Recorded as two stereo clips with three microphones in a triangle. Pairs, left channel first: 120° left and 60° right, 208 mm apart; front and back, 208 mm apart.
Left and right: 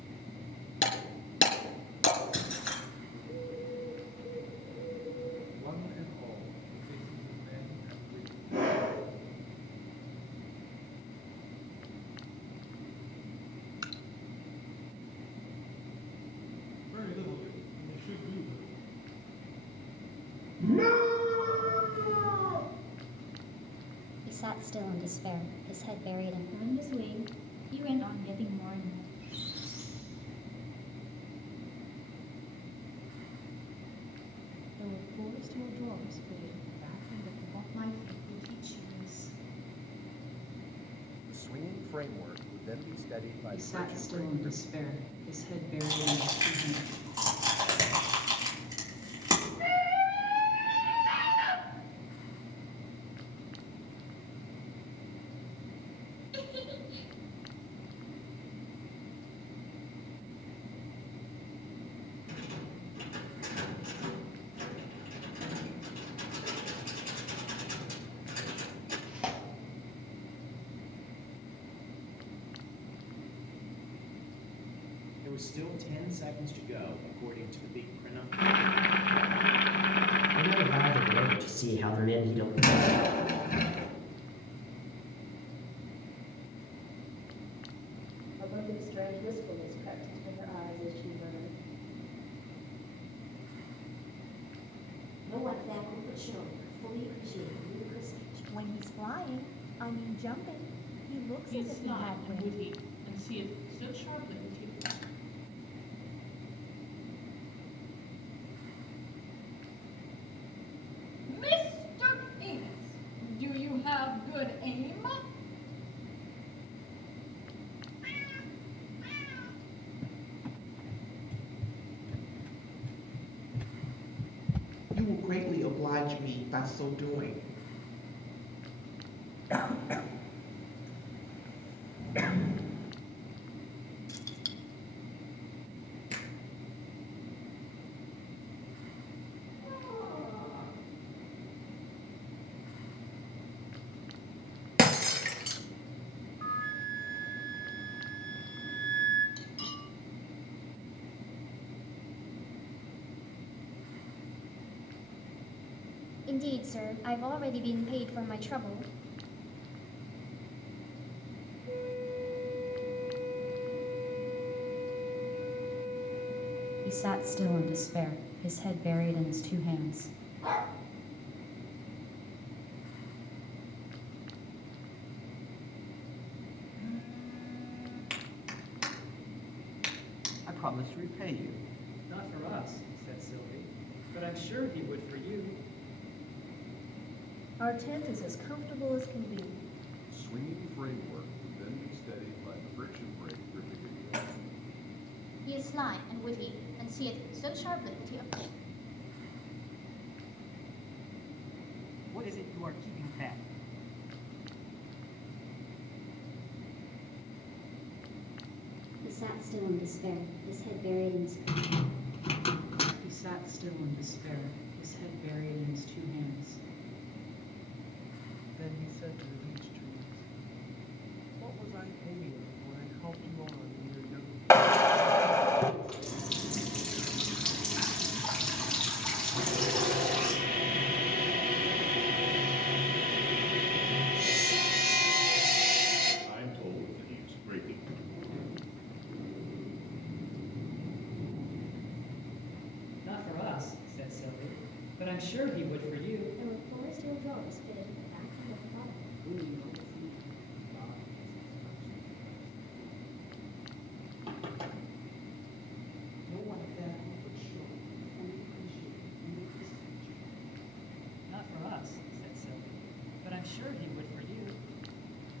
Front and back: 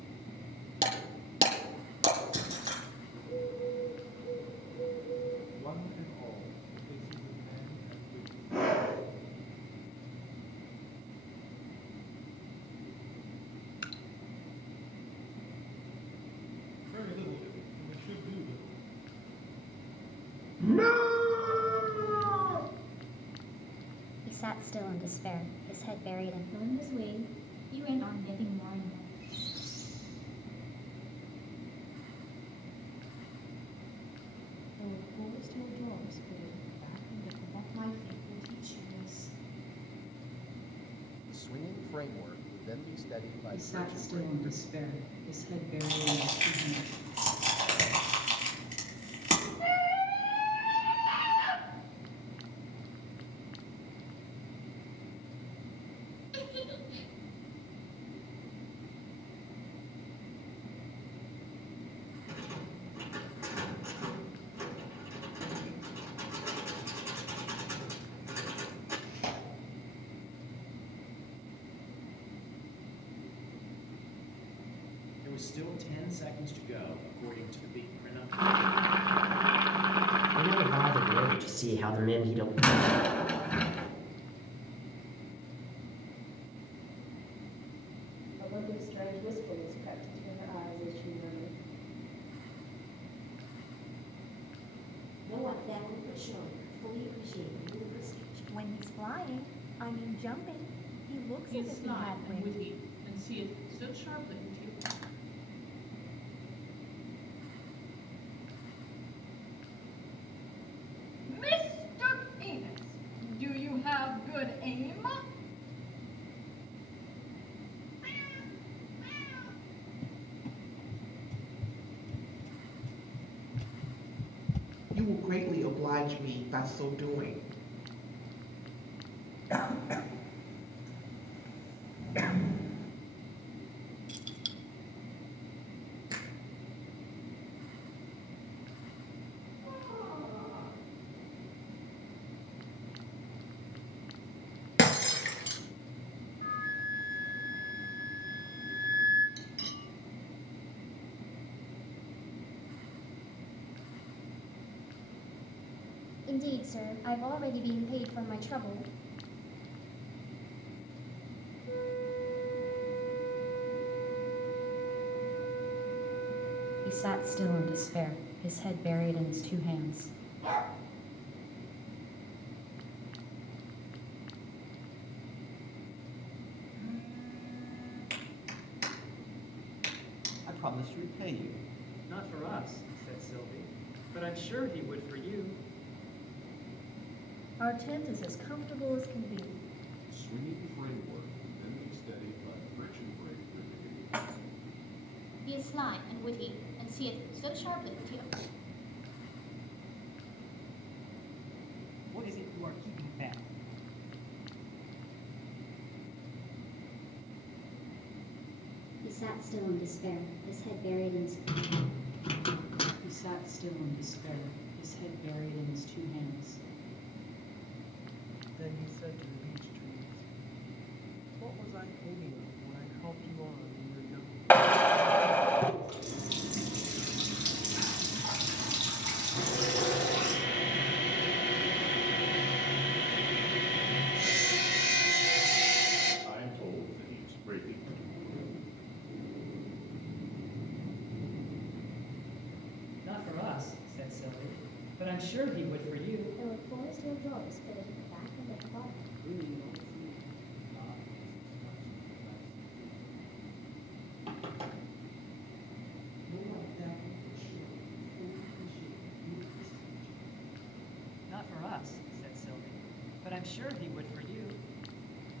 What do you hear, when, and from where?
0.8 s breaking glass: 130° left, 3.5 m
3.1 s a bird: 105° right, 8 m
5.6 s a man speaking: 55° right, 2.5 m
8.5 s a scream: 90° right, 4.5 m
13.8 s dripping: 10° left, 1.0 m
16.9 s a man speaking: 175° left, 2.5 m
20.6 s a scream: 95° right, 3.5 m
24.3 s a woman speaking: 70° right, 1.2 m
26.5 s a woman speaking: 115° right, 3 m
29.1 s a squeak: 140° right, 2.5 m
34.8 s a woman speaking: 30° right, 2 m
37.7 s a woman speaking: 135° left, 3.5 m
41.3 s a man speaking: 10° right, 1.0 m
43.5 s a woman speaking: 155° right, 4.5 m
45.8 s crushing: 130° right, 5 m
49.6 s a scream: 60° right, 4 m
56.3 s a giggle: 5° left, 2.5 m
62.3 s a rattle: 105° right, 7 m
69.1 s tearing paper: 145° right, 4 m
75.2 s a man speaking: 20° right, 3 m
78.3 s boiling: 115° left, 1.0 m
80.4 s a man speaking: 110° left, 1.9 m
82.6 s a door slam: 85° left, 1.6 m
88.4 s a woman speaking: 125° right, 7.5 m
95.3 s a woman speaking: 125° right, 4 m
98.5 s a woman speaking: 75° left, 1.1 m
101.5 s a woman speaking: 170° left, 3.5 m
104.8 s crushing: 110° left, 1.0 m
111.3 s a shout: 75° left, 1.3 m
118.0 s a cat meowing: 80° right, 8.5 m
120.0 s a cupboard door: 20° left, 0.6 m
124.9 s a woman speaking: 150° left, 2.5 m
129.5 s a cough: 55° left, 1.4 m
134.1 s keys jangling: 175° right, 0.8 m
136.1 s a finger snap: 110° right, 3.5 m
139.6 s a squeak: 175° right, 3.5 m
144.8 s breaking glass: 20° right, 2 m
146.4 s a flute: 45° right, 2 m
149.4 s cutlery clinking: 175° left, 1.1 m
156.3 s a woman speaking: 35° left, 1.6 m
161.7 s a flute: 10° right, 1.7 m
166.8 s a woman speaking: 115° right, 1.5 m
170.4 s a dog barking: 130° right, 3 m
176.8 s a phone buzzing: straight behind, 7.5 m
178.1 s a clap: 145° right, 4.5 m
180.5 s a man speaking: 135° right, 1.5 m
182.1 s a man speaking: 85° right, 4 m
187.6 s a woman speaking: 60° left, 1.5 m
190.1 s a man speaking: 135° right, 1.9 m
194.1 s keys jangling: 100° right, 1.2 m
195.5 s a woman speaking: 55° left, 1.6 m
198.3 s writing: 140° right, 0.9 m
202.1 s a man speaking: 145° right, 1.4 m
209.0 s a woman speaking: 35° right, 5.5 m
211.5 s a rattle: 60° left, 0.6 m
213.0 s a woman speaking: 50° right, 4 m
218.5 s a woman speaking: 120° right, 1.1 m
224.5 s a drill: 65° left, 1.2 m
225.8 s a running tap: 155° right, 4 m
229.3 s sawing: 20° right, 6 m
236.2 s a man speaking: 105° right, 5.5 m
237.9 s a sliding door: 145° right, 4.5 m
243.0 s a man speaking: 155° left, 4.5 m
246.4 s a woman speaking: 70° right, 5.5 m
249.1 s a man speaking: 120° right, 4.5 m
254.3 s knocking: 120° right, 4.5 m
256.3 s a woman speaking: 155° right, 7.5 m
261.3 s a man speaking: 85° right, 2.0 m